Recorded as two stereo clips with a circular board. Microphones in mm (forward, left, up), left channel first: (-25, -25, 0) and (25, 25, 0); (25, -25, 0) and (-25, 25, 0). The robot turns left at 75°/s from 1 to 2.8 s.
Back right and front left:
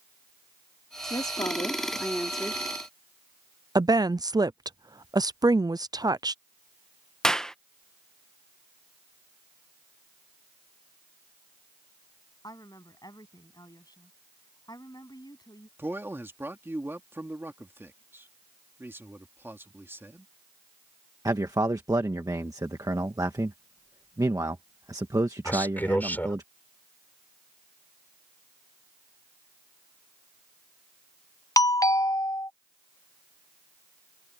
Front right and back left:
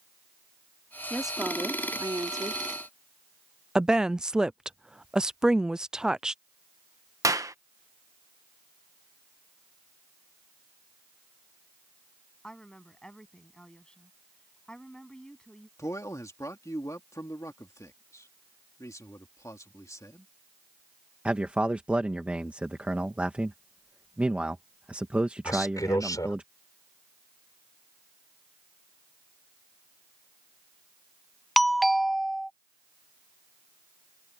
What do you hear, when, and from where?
1.1 s a woman speaking: 130° right; by 2.6 s 115° left
3.8 s a woman speaking: 55° left
7.2 s a clap: 145° left
12.4 s a woman speaking: 125° right
15.8 s a man speaking: 10° right
21.2 s a man speaking: 65° left
25.4 s a man speaking: 70° right
31.6 s a doorbell: 135° right